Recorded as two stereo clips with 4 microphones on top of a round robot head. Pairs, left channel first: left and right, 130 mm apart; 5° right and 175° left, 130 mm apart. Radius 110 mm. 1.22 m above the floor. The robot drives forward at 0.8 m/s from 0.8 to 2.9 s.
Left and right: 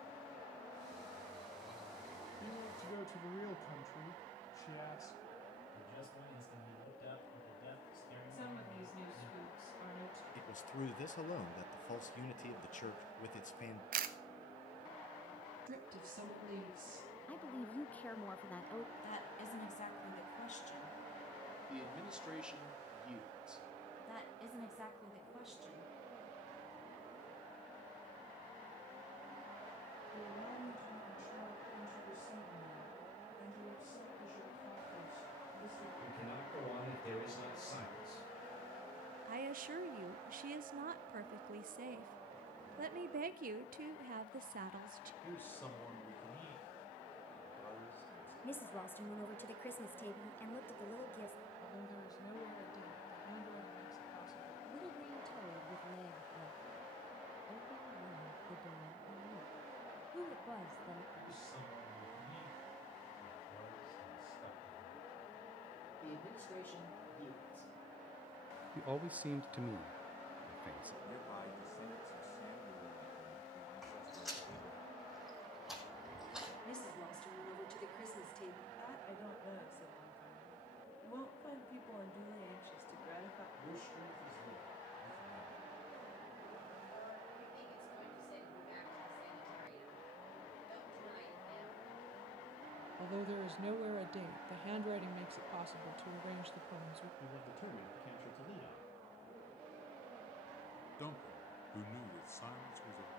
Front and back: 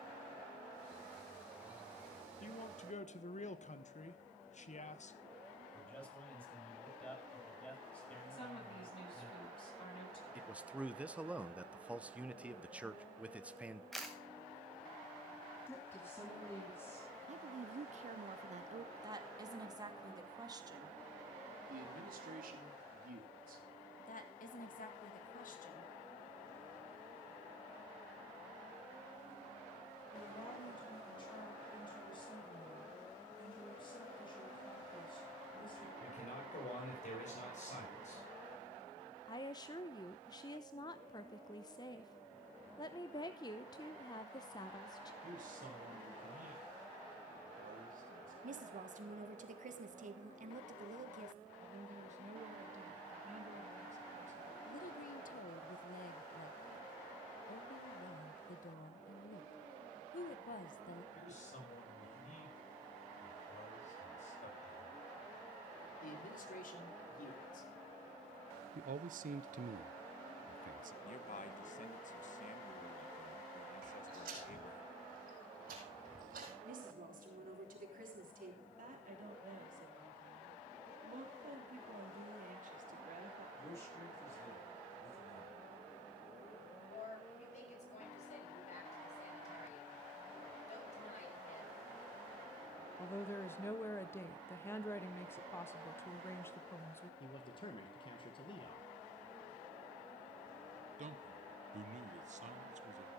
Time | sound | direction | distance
2.4 | a man speaking | 15° left | 1.6 m
5.7 | a man speaking | 75° left | 7 m
8.3 | a woman speaking | 40° left | 9 m
10.3 | a man speaking | 95° left | 1.0 m
13.9 | a camera shutter | 95° right | 0.8 m
15.7 | a woman speaking | 85° right | 3 m
17.3 | a woman speaking | 170° left | 0.5 m
18.9 | a woman speaking | 115° left | 2 m
21.7 | a man speaking | 175° right | 2 m
24.0 | a woman speaking | 5° right | 2 m
30.1 | a woman speaking | 50° left | 5.5 m
36.0 | a man speaking | 25° left | 6 m
39.2 | a woman speaking | 70° right | 0.7 m
45.2 | a man speaking | 165° left | 4.5 m
48.4 | a woman speaking | 165° left | 1.7 m
51.6 | a woman speaking | 150° left | 2.5 m
54.7 | a woman speaking | 5° left | 0.9 m
61.1 | a man speaking | 25° left | 5 m
66.0 | a man speaking | 10° left | 3 m
68.8 | a man speaking | 170° right | 0.7 m
71.0 | a man speaking | 20° left | 1.1 m
73.8 | footsteps | straight behind | 3.5 m
76.6 | a woman speaking | 170° left | 4.5 m
78.8 | a woman speaking | 160° left | 3.5 m
83.6 | a man speaking | 65° left | 7 m
86.9 | a woman speaking | 25° left | 6 m
93.0 | a woman speaking | 70° right | 0.8 m
97.2 | a man speaking | 45° left | 1.5 m
101.0 | a man speaking | 160° left | 1.2 m